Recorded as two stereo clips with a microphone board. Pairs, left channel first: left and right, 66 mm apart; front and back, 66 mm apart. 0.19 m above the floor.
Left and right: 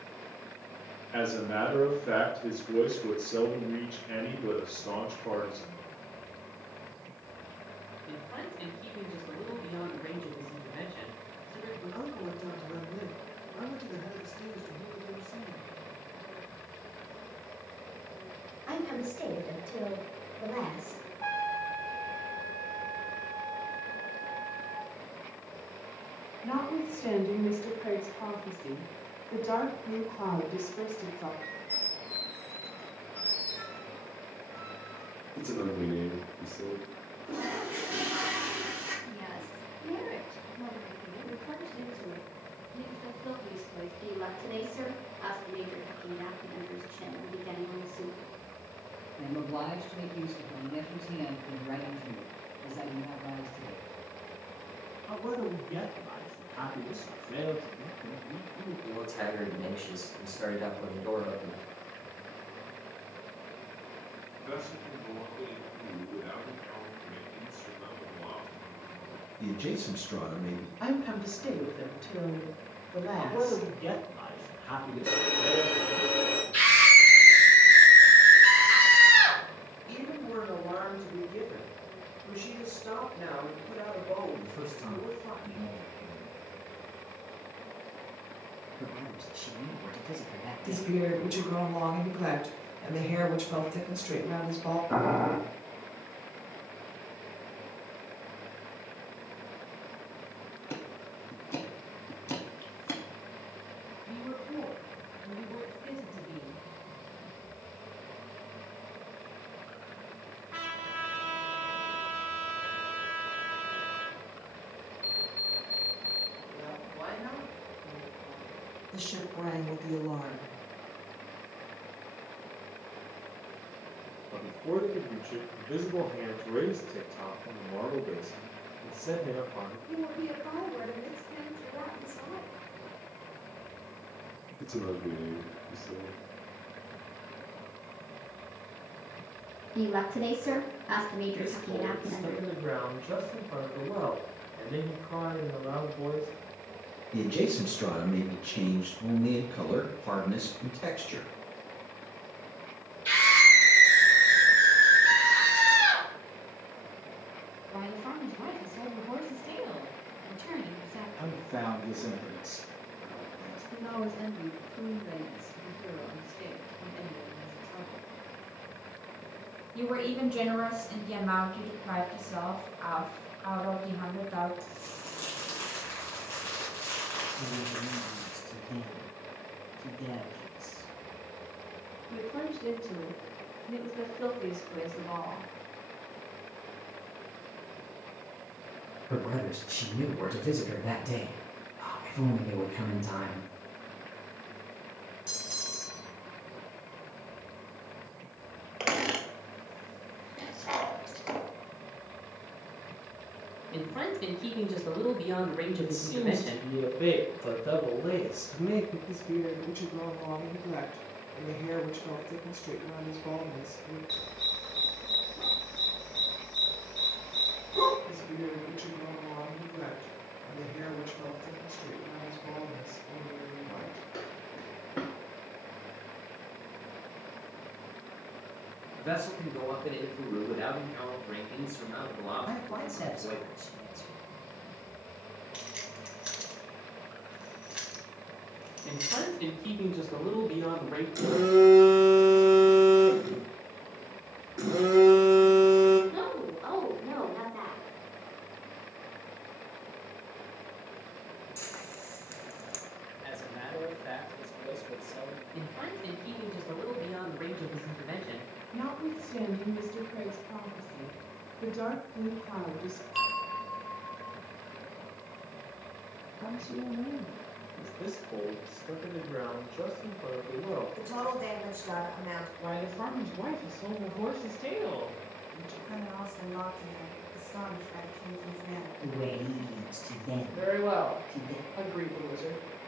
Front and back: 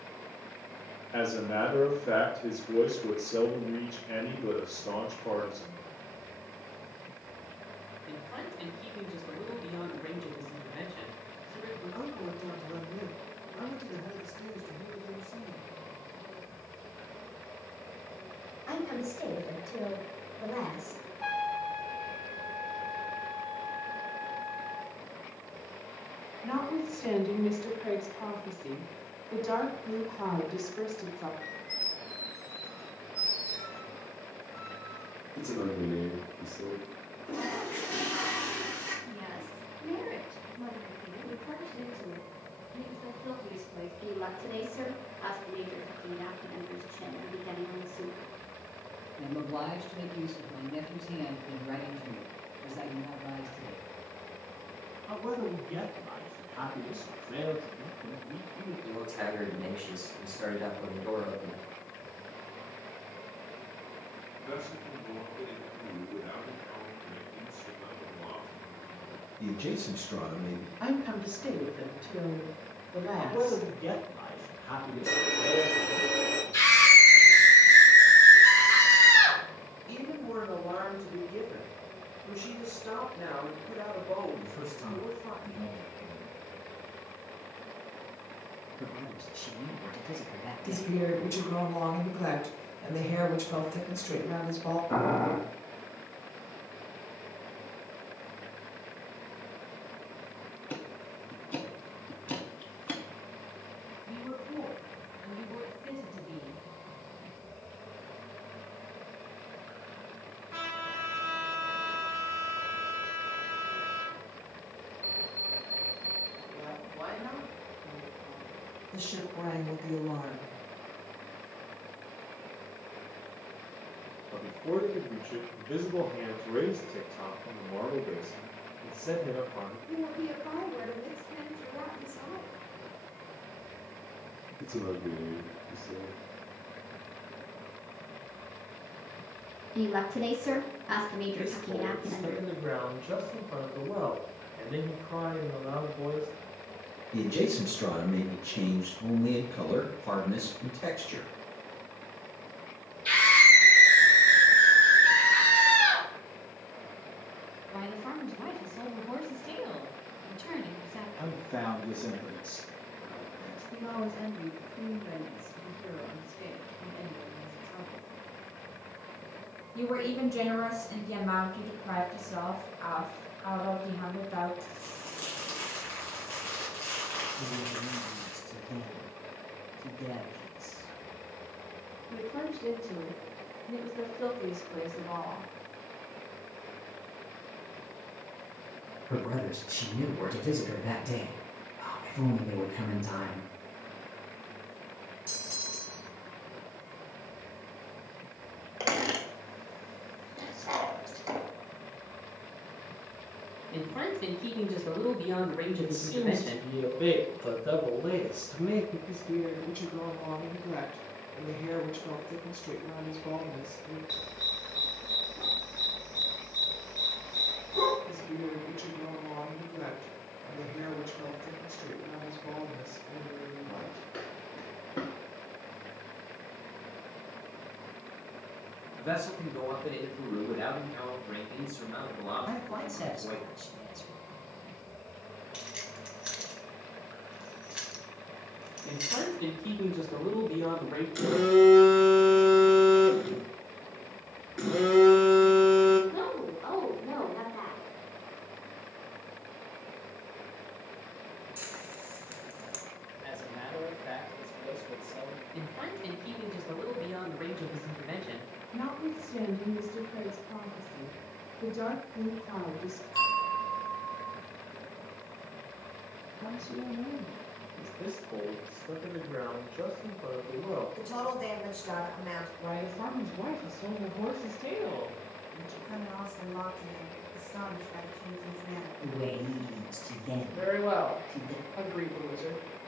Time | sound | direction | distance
1.1 | a man speaking | 15° left | 2.5 m
8.1 | a man speaking | 80° left | 1.2 m
11.8 | a man speaking | 5° right | 1.8 m
18.7 | a woman speaking | 15° right | 2.0 m
21.2 | a trumpet | 100° left | 1.2 m
26.4 | a woman speaking | 85° left | 1.1 m
31.4 | a squeak | 40° right | 1.5 m
35.4 | a man speaking | 30° left | 3 m
37.2 | a toilet flushing | 40° right | 1.8 m
39.0 | a woman speaking | 135° left | 1.2 m
41.2 | a woman speaking | 10° left | 1.7 m
44.0 | a woman speaking | 35° right | 1.6 m
49.2 | a man speaking | 95° left | 1.0 m
55.1 | a man speaking | 130° right | 1.8 m
58.8 | a man speaking | 145° left | 1.3 m
64.4 | a man speaking | 15° right | 2 m
69.4 | a man speaking | 45° left | 2.5 m
70.8 | a woman speaking | 145° left | 1.0 m
73.2 | a man speaking | 25° left | 2 m
75.1 | a violin | 35° left | 0.7 m
76.5 | a scream | 25° left | 2.0 m
79.9 | a woman speaking | 35° left | 1.9 m
84.3 | a man speaking | 30° right | 1.9 m
88.8 | a man speaking | 40° right | 1.1 m
90.7 | a woman speaking | 15° right | 2 m
94.9 | boiling | straight ahead | 1.7 m
100.7 | ticking | 55° left | 0.7 m
104.0 | a woman speaking | 130° right | 1.4 m
110.5 | a trumpet | 140° right | 1.2 m
115.0 | an alarm clock | 45° left | 1.9 m
116.5 | a woman speaking | 150° left | 1.6 m
118.9 | a woman speaking | straight ahead | 1.3 m
124.3 | a man speaking | 50° right | 1.0 m
129.9 | a woman speaking | 50° left | 1.7 m
134.6 | a man speaking | 170° left | 1.5 m
139.8 | a woman speaking | 110° right | 1.0 m
141.4 | a man speaking | 125° right | 1.2 m
147.1 | a man speaking | 20° left | 2 m
153.1 | a scream | 50° left | 1.9 m
157.7 | a woman speaking | 60° right | 1.1 m
161.2 | a man speaking | 40° right | 1.0 m
163.7 | a woman speaking | 10° right | 1.9 m
169.8 | a woman speaking | 15° right | 2.5 m
174.6 | crumpling | 40° left | 2.5 m
177.4 | a man speaking | straight ahead | 2 m
182.1 | a woman speaking | 10° left | 2 m
189.1 | a man speaking | 35° left | 2 m
195.3 | a bell | 150° right | 1.2 m
198.8 | a squeak | 170° right | 0.8 m
203.7 | a man speaking | 15° right | 1.4 m
205.8 | a man speaking | 55° left | 1.6 m
209.1 | a woman speaking | 60° left | 1.3 m
214.1 | a dog barking | 5° left | 2.5 m
218.1 | a woman speaking | 35° left | 2 m
224.1 | footsteps | 60° left | 0.9 m
229.0 | a man speaking | 35° left | 3 m
232.5 | a man speaking | 75° left | 1.5 m
235.5 | keys jangling | 130° right | 0.7 m
238.8 | a man speaking | 15° left | 2.5 m
241.2 | a phone buzzing | 85° right | 1.0 m
246.1 | a woman speaking | 25° right | 1.5 m
251.6 | frying | 130° left | 0.6 m
253.2 | a man speaking | 15° left | 1.0 m
255.5 | a man speaking | 120° right | 1.3 m
258.7 | a woman speaking | 15° left | 1.4 m
263.1 | a bell | 5° right | 1.1 m
266.4 | a woman speaking | 45° left | 2.5 m
268.0 | a man speaking | 155° right | 1.0 m
271.0 | a woman speaking | 65° right | 1.7 m
272.6 | a woman speaking | 10° left | 2.5 m
275.8 | a woman speaking | 50° right | 1.5 m
279.0 | a man speaking | 50° right | 1.6 m
280.6 | a woman speaking | 45° right | 1.5 m